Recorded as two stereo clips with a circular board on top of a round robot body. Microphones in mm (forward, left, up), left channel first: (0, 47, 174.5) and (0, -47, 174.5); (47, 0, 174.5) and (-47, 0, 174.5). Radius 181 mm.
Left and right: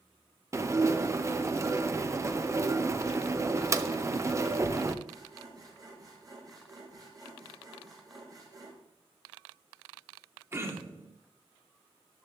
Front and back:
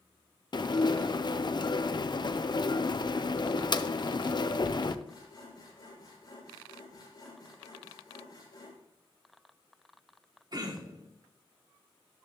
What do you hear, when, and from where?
0.5 s dishes clattering: 35° right, 0.9 m
5.0 s sawing: 45° right, 6 m
10.5 s throat clearing: 150° right, 2.5 m